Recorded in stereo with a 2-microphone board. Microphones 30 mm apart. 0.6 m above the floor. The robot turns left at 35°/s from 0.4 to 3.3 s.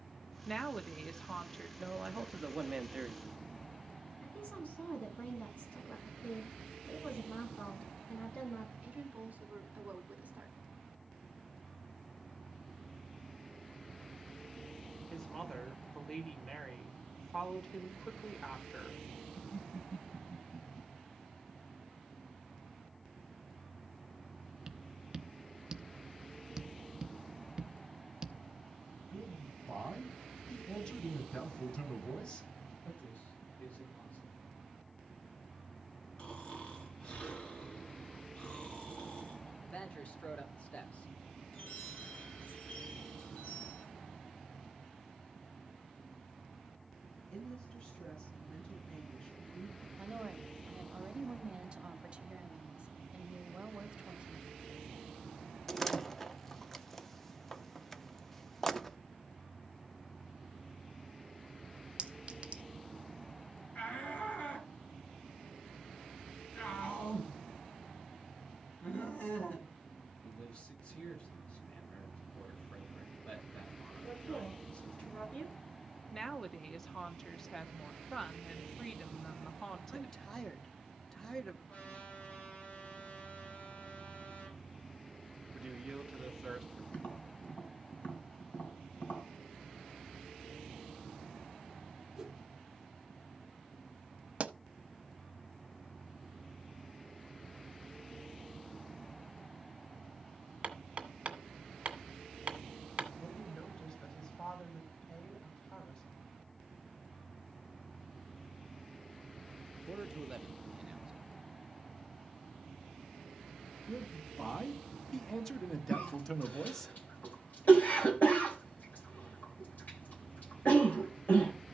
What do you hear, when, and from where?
0.5 s a woman speaking: 10° left (ahead or behind), 0.9 m; by 1.7 s 20° left (ahead or behind), 0.9 m
1.8 s a man speaking: 15° right (ahead or behind), 1.0 m; by 3.3 s 20° right (ahead or behind), 1.0 m
4.2 s a woman speaking: 50° left (ahead or behind), 6 m
8.8 s a woman speaking: 65° right (ahead or behind), 1.5 m
15.1 s a woman speaking: 15° left (ahead or behind), 2.5 m
19.4 s laughter: 50° left (ahead or behind), 3.5 m
24.7 s tapping: 20° right (ahead or behind), 0.7 m
29.1 s a man speaking: 30° left (ahead or behind), 4.5 m
32.8 s a man speaking: 60° left (ahead or behind), 8 m
36.2 s snoring: 40° left (ahead or behind), 5 m
39.6 s a man speaking: 55° left (ahead or behind), 2 m
41.5 s a chime: 40° left (ahead or behind), 7 m
47.3 s a woman speaking: 45° left (ahead or behind), 4.5 m
50.0 s a woman speaking: 35° right (ahead or behind), 1.2 m
55.7 s a door slam: 10° left (ahead or behind), 0.8 m
62.0 s a clink: 40° right (ahead or behind), 1.0 m
63.8 s a shout: 55° left (ahead or behind), 8 m
70.2 s a man speaking: 35° left (ahead or behind), 6 m
74.0 s a woman speaking: 40° left (ahead or behind), 8.5 m
76.1 s a woman speaking: 15° left (ahead or behind), 0.9 m
79.9 s a man speaking: 20° left (ahead or behind), 1.2 m
81.7 s a trumpet: 45° left (ahead or behind), 7.5 m
85.5 s a man speaking: 10° right (ahead or behind), 1.4 m
86.9 s tapping: 60° left (ahead or behind), 3.5 m
92.2 s a whoosh: 15° right (ahead or behind), 0.9 m
94.4 s a pop: 55° right (ahead or behind), 0.7 m
100.6 s hammering: 45° right (ahead or behind), 2 m
103.2 s a woman speaking: 35° left (ahead or behind), 3 m
109.9 s a man speaking: 20° right (ahead or behind), 0.6 m
113.9 s a man speaking: 20° left (ahead or behind), 1.3 m
115.9 s a cough: 70° left (ahead or behind), 3 m